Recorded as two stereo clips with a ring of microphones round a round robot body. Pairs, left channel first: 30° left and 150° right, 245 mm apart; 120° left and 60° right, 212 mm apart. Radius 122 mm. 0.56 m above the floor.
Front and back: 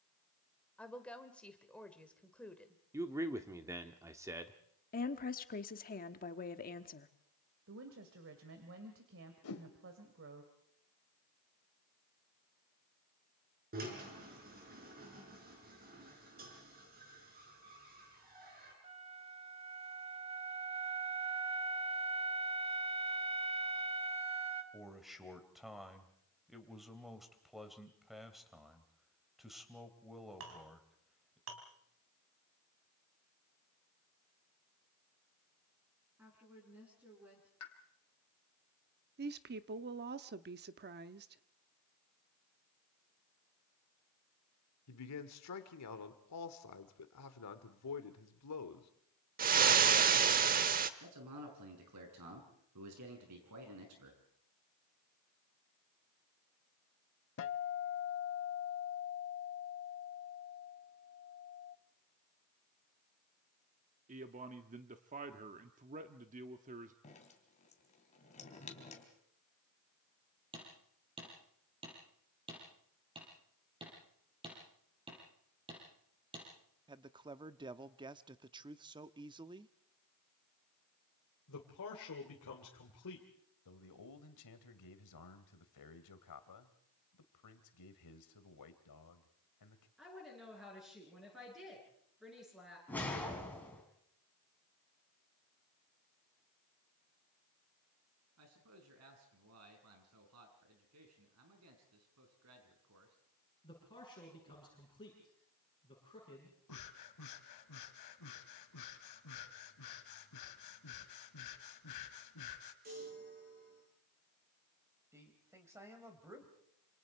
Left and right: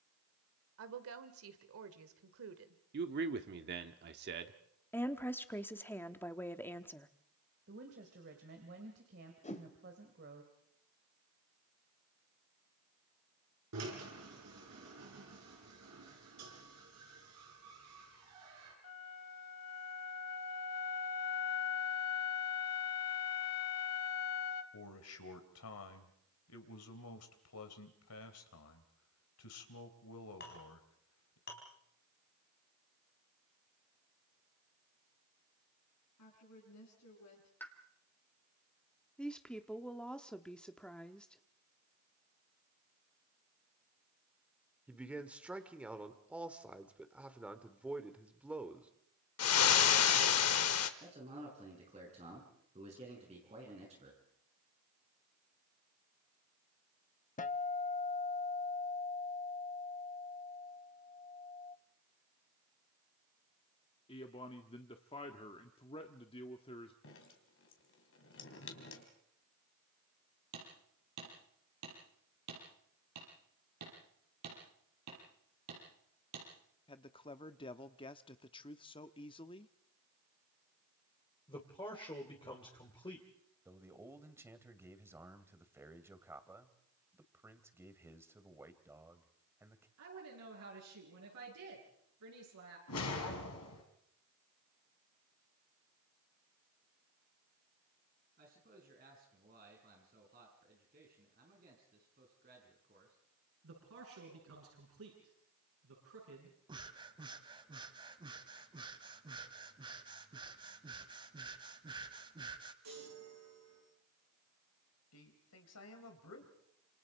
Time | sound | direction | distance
0.8 | a woman speaking | 55° right | 2.0 m
2.9 | a man speaking | 75° right | 1.2 m
4.9 | a woman speaking | 45° left | 1.2 m
7.7 | a woman speaking | 110° right | 2 m
9.4 | a whoosh | 60° left | 1.9 m
13.7 | a drill | 95° right | 6 m
18.8 | a flute | 140° left | 1.2 m
24.7 | a man speaking | 120° left | 2.5 m
30.4 | a clink | 175° left | 3.5 m
36.2 | a woman speaking | 125° left | 6.5 m
37.6 | a pop | 40° left | 2.5 m
39.2 | a woman speaking | 155° right | 0.8 m
44.9 | a man speaking | 25° left | 1.6 m
49.4 | frying | 150° left | 0.9 m
51.0 | a man speaking | 125° right | 6.5 m
57.4 | a guitar | 65° left | 0.5 m
64.1 | a man speaking | 170° left | 0.9 m
67.0 | dripping | 95° left | 3 m
70.5 | hammering | 80° right | 6.5 m
76.9 | a man speaking | 160° left | 0.6 m
81.5 | a man speaking | 55° left | 2.5 m
83.7 | a man speaking | 20° left | 2.5 m
90.0 | a woman speaking | 60° right | 9.5 m
92.9 | a whoosh | 115° left | 3.5 m
98.4 | a man speaking | 120° right | 5 m
103.6 | a man speaking | 45° right | 8.5 m
106.7 | breathing | 10° left | 1.6 m
112.8 | a chime | 95° right | 9 m
115.1 | a man speaking | 130° left | 3 m